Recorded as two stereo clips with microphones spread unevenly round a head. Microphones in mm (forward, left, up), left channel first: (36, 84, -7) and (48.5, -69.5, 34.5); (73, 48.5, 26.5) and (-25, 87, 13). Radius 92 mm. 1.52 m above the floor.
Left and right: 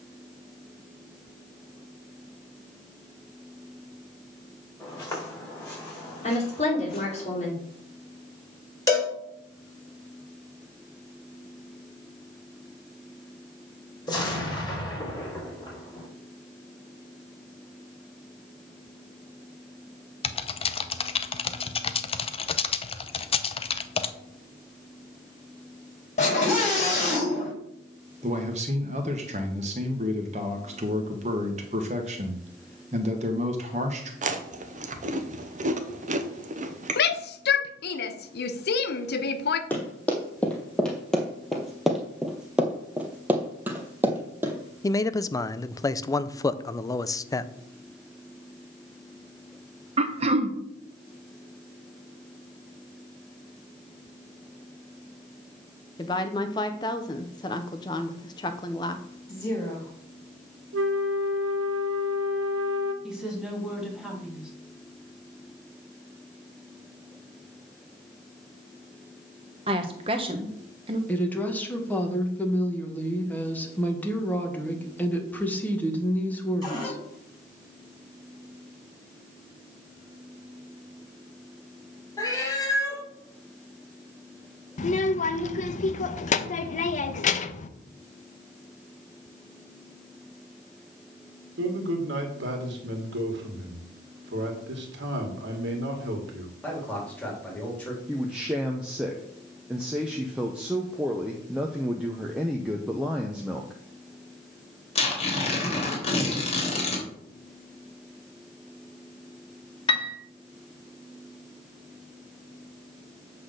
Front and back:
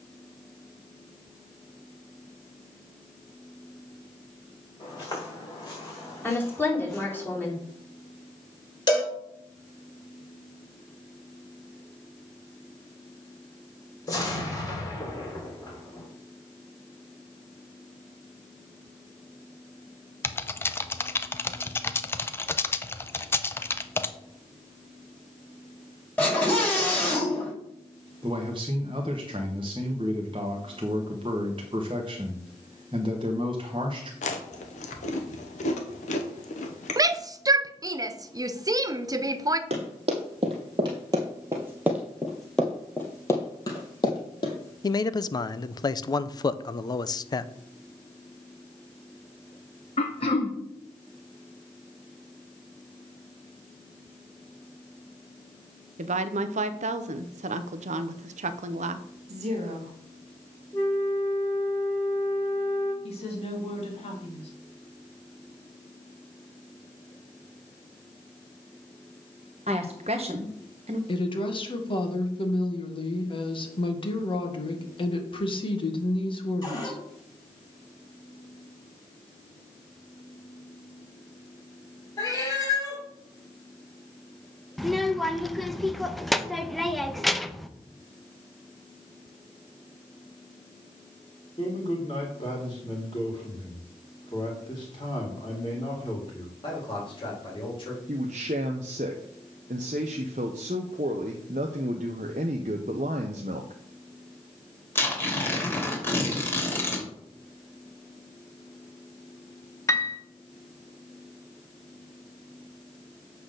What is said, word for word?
I'm a splendid markswoman. Though I have seen others train the same breed of dogs to work a bird to perfection, and that their most harsh... Mister Penis, you seem to be point... He made up his mind and placed one foot on the lowest step. Divide my five thousand, said Uncle John with his chuckling laugh. Zero. He says no word of happiness. I asked Gresham, and it addressed her father familiarly as my dear Roderick, and it proceeded in these words. No one, because peacocks don't lay eggs. Do the good knight banishment go from him, for at this time I may not help you. Five o'clock struck by the old church. He would sham sick, and say she felt so poorly, nothing would do her any good but lion's milk.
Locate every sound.
4.8 s footsteps: 25° left, 5.5 m; by 7.2 s 40° left, 6 m
6.2 s a woman speaking: 50° left, 4.5 m
8.9 s a cowbell: 25° left, 5 m
14.1 s an explosion: 30° left, 3.5 m
20.2 s typing on a keyboard: 35° left, 0.7 m
26.2 s a scream: 50° left, 5.5 m
28.2 s a man speaking: 140° right, 1.3 m
34.2 s chewing: 40° right, 1.1 m
37.0 s a shout: 105° left, 0.9 m
39.7 s running footsteps: 175° right, 2.5 m; by 44.5 s 30° right, 2.5 m
44.8 s a man speaking: 20° left, 0.6 m
50.0 s throat clearing: 55° right, 1.0 m
56.0 s a woman speaking: 165° left, 0.7 m
59.3 s a woman speaking: 175° left, 2 m
60.7 s a flute: 100° right, 0.8 m
63.0 s a woman speaking: straight ahead, 3 m
69.7 s a woman speaking: 140° right, 0.9 m
71.1 s a woman speaking: 15° left, 1.8 m
76.6 s a cupboard door: 30° left, 5 m
82.2 s a cat meowing: 25° left, 3 m
84.8 s a child speaking: 60° left, 0.8 m
91.6 s a man speaking: 90° right, 2 m
96.6 s a man speaking: 15° left, 3.5 m
98.1 s a man speaking: 165° right, 0.6 m
105.0 s tearing paper: 40° left, 3 m
109.9 s a piano: 30° left, 1.8 m